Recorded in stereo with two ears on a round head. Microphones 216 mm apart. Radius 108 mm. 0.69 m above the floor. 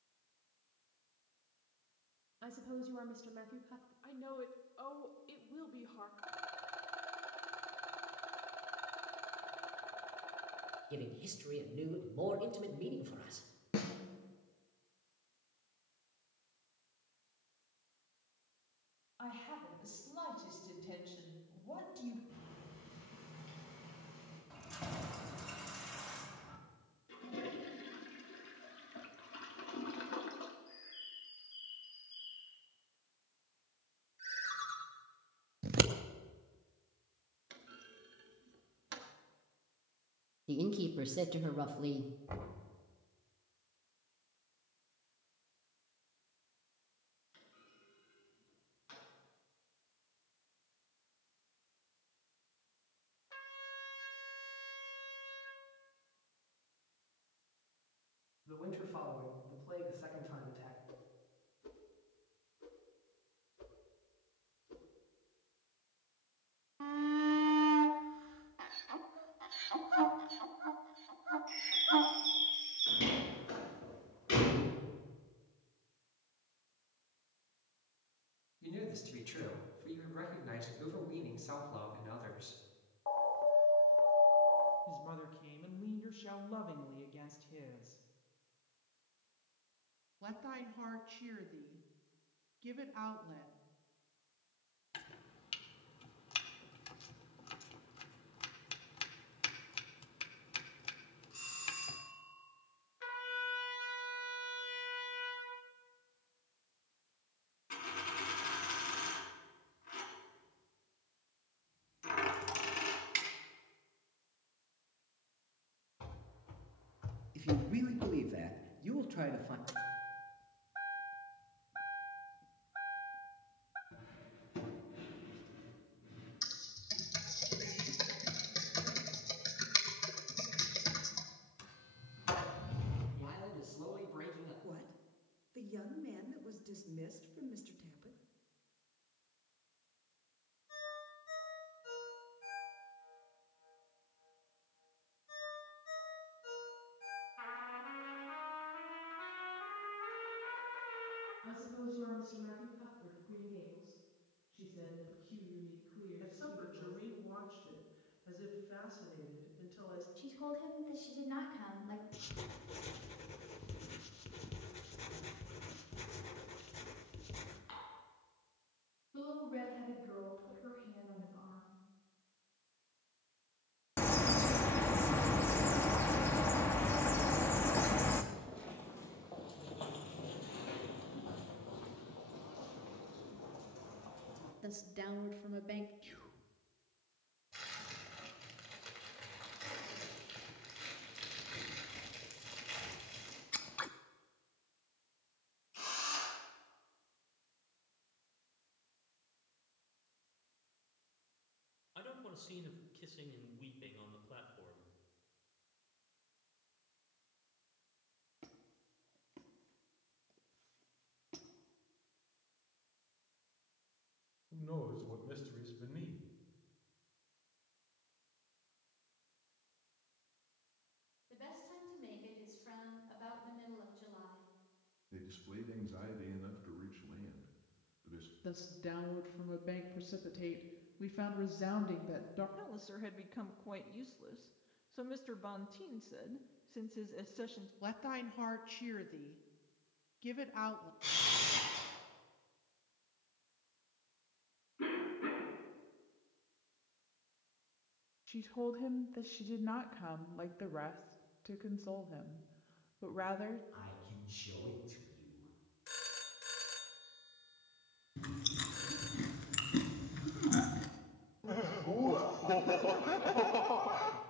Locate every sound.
2.4 s a woman speaking: 20° right (ahead or behind), 1.1 m
4.0 s a woman speaking: 20° left (ahead or behind), 1.4 m
6.2 s a rattle: 10° right (ahead or behind), 0.9 m
10.9 s a man speaking: 30° right (ahead or behind), 2 m
13.7 s a snare drum: 70° left (ahead or behind), 2 m
19.2 s a woman speaking: 20° left (ahead or behind), 4 m
22.3 s boiling: 80° left, 7 m
24.5 s keys jangling: centre (ahead or behind), 3 m
27.1 s a toilet flushing: 50° left (ahead or behind), 1.8 m
30.7 s a bird: 60° left (ahead or behind), 2.5 m
34.2 s a ringtone: 30° left (ahead or behind), 3 m
35.6 s scissors: 40° right (ahead or behind), 0.6 m
37.5 s a clunk: 50° right (ahead or behind), 1.1 m
40.5 s a woman speaking: 20° right (ahead or behind), 0.7 m
42.3 s knocking: 15° right (ahead or behind), 1.9 m
47.3 s a clunk: 70° left (ahead or behind), 7 m
53.3 s a trumpet: 15° left (ahead or behind), 3 m
58.5 s a man speaking: 75° left (ahead or behind), 5.5 m
60.9 s a whoosh: 60° left (ahead or behind), 1.8 m
66.8 s a shout: 55° right (ahead or behind), 1.0 m
71.5 s a bird: 40° right (ahead or behind), 3 m
72.9 s a door slam: 75° left (ahead or behind), 7.5 m
78.6 s a man speaking: 45° left (ahead or behind), 4.5 m
83.1 s an alarm: 60° left (ahead or behind), 2.5 m
84.9 s a woman speaking: 25° left (ahead or behind), 1.0 m
90.2 s a woman speaking: 45° right (ahead or behind), 1.1 m
94.9 s chopping: 25° left (ahead or behind), 0.7 m
101.3 s a bell: 75° left (ahead or behind), 6 m
103.0 s a trumpet: 65° left (ahead or behind), 4.5 m
107.7 s a dropped coin: 35° left (ahead or behind), 2 m
113.2 s a snare drum: 35° right (ahead or behind), 3 m
116.0 s running footsteps: 80° left, 3 m; by 118.2 s 30° right (ahead or behind), 0.9 m
117.3 s a man speaking: 35° right (ahead or behind), 1.4 m
119.7 s a chime: 15° right (ahead or behind), 0.8 m
123.9 s cutlery clinking: 50° left (ahead or behind), 4.5 m
126.4 s typing on a keyboard: 15° left (ahead or behind), 1.3 m
131.6 s a sliding door: 60° left (ahead or behind), 2.5 m
133.1 s a man speaking: 75° left (ahead or behind), 5.5 m
134.6 s a woman speaking: 35° right (ahead or behind), 1.5 m
140.7 s a ringtone: 80° left, 7 m
147.4 s a trumpet: 80° left, 4.5 m
151.4 s a woman speaking: 75° left (ahead or behind), 9 m
156.2 s a woman speaking: 75° left (ahead or behind), 3.5 m
160.2 s a woman speaking: 50° left (ahead or behind), 4.5 m
162.1 s writing: 25° left (ahead or behind), 1.0 m
167.7 s dishes clattering: 85° left, 7 m
169.1 s a woman speaking: 60° left (ahead or behind), 7 m
174.0 s a bird: 10° left (ahead or behind), 0.9 m
178.3 s footsteps: centre (ahead or behind), 1.7 m; by 184.5 s 65° left (ahead or behind), 2.5 m
184.6 s a woman speaking: 40° right (ahead or behind), 1.1 m
186.0 s whispering: centre (ahead or behind), 1.0 m
187.5 s tearing paper: centre (ahead or behind), 3 m
193.5 s scissors: 5° left (ahead or behind), 0.5 m
195.7 s a drill: 70° left (ahead or behind), 7.5 m
201.9 s a man speaking: 30° left (ahead or behind), 2 m
208.4 s a squeak: 30° right (ahead or behind), 1.1 m
214.5 s a man speaking: 5° left (ahead or behind), 3.5 m
221.3 s a woman speaking: 45° left (ahead or behind), 3 m
225.1 s a man speaking: 30° right (ahead or behind), 1.4 m
228.4 s a woman speaking: 45° left (ahead or behind), 1.0 m
232.6 s a woman speaking: centre (ahead or behind), 0.6 m
237.8 s a woman speaking: 35° left (ahead or behind), 0.8 m
241.0 s a camera shutter: 50° left (ahead or behind), 3.5 m
244.8 s a cough: 75° left (ahead or behind), 7 m
248.3 s a woman speaking: 10° left (ahead or behind), 0.8 m
253.7 s a man speaking: 80° left, 7 m
255.9 s a phone ringing: 55° left (ahead or behind), 1.5 m
258.2 s chewing: 45° left (ahead or behind), 1.5 m
261.4 s laughter: 15° left (ahead or behind), 0.7 m